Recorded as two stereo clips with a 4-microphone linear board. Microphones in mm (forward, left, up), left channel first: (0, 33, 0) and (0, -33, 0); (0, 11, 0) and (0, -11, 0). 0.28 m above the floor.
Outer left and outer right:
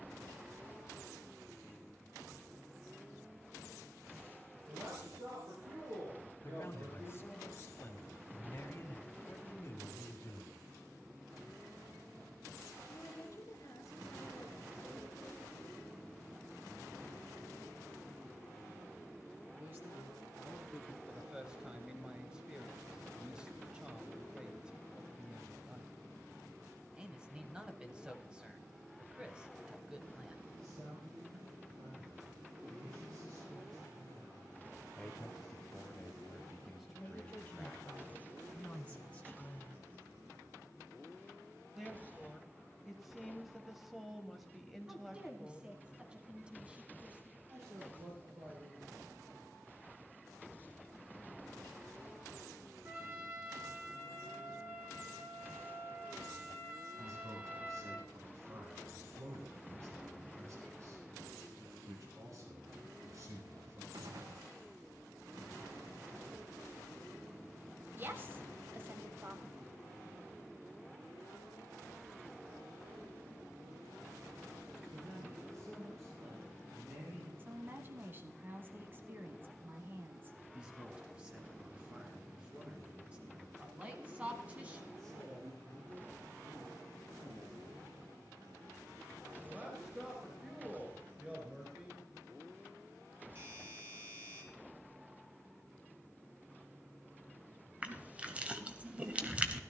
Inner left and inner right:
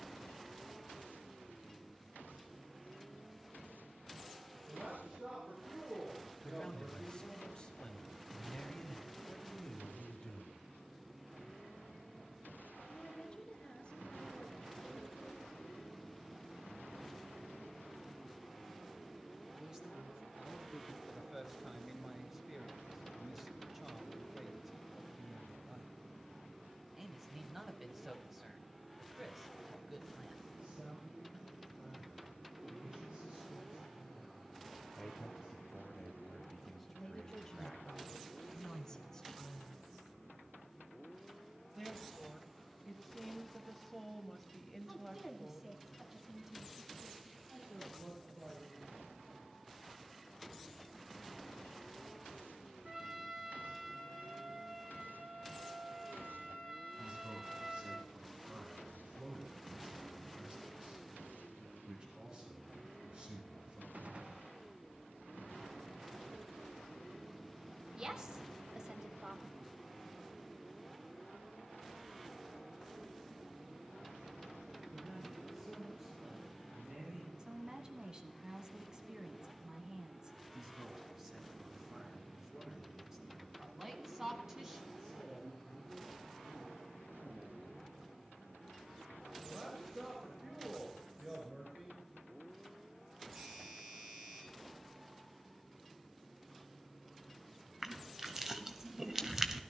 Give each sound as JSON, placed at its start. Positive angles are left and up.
{"t": 4.7, "sound": "a man speaking", "side_deg": -75, "distance_m": 5.5}
{"t": 6.4, "sound": "a man speaking", "side_deg": 40, "distance_m": 1.9}
{"t": 12.9, "sound": "a woman speaking", "side_deg": 50, "distance_m": 2.5}
{"t": 19.6, "sound": "a man speaking", "side_deg": -35, "distance_m": 3.5}
{"t": 21.1, "sound": "a man speaking", "side_deg": -15, "distance_m": 1.3}
{"t": 27.0, "sound": "a man speaking", "side_deg": -15, "distance_m": 1.3}
{"t": 30.6, "sound": "a man speaking", "side_deg": -75, "distance_m": 6.0}
{"t": 35.0, "sound": "a man speaking", "side_deg": 0, "distance_m": 1.2}
{"t": 36.9, "sound": "a woman speaking", "side_deg": 20, "distance_m": 1.1}
{"t": 41.8, "sound": "a woman speaking", "side_deg": 0, "distance_m": 1.6}
{"t": 44.9, "sound": "a woman speaking", "side_deg": -15, "distance_m": 1.8}
{"t": 47.5, "sound": "a man speaking", "side_deg": -50, "distance_m": 5.5}
{"t": 52.8, "sound": "a trumpet", "side_deg": -40, "distance_m": 4.0}
{"t": 57.0, "sound": "a man speaking", "side_deg": -60, "distance_m": 4.0}
{"t": 63.9, "sound": "a gunshot", "side_deg": -70, "distance_m": 0.8}
{"t": 68.0, "sound": "a woman speaking", "side_deg": -35, "distance_m": 1.1}
{"t": 74.9, "sound": "a man speaking", "side_deg": -45, "distance_m": 5.0}
{"t": 77.4, "sound": "a woman speaking", "side_deg": -35, "distance_m": 1.7}
{"t": 80.5, "sound": "a man speaking", "side_deg": -20, "distance_m": 3.5}
{"t": 83.6, "sound": "a woman speaking", "side_deg": -20, "distance_m": 2.5}
{"t": 85.0, "sound": "a man speaking", "side_deg": -75, "distance_m": 8.5}
{"t": 89.4, "sound": "a man speaking", "side_deg": -15, "distance_m": 3.5}
{"t": 93.3, "sound": "a doorbell", "side_deg": -45, "distance_m": 5.5}
{"t": 97.8, "sound": "crushing", "side_deg": -20, "distance_m": 1.1}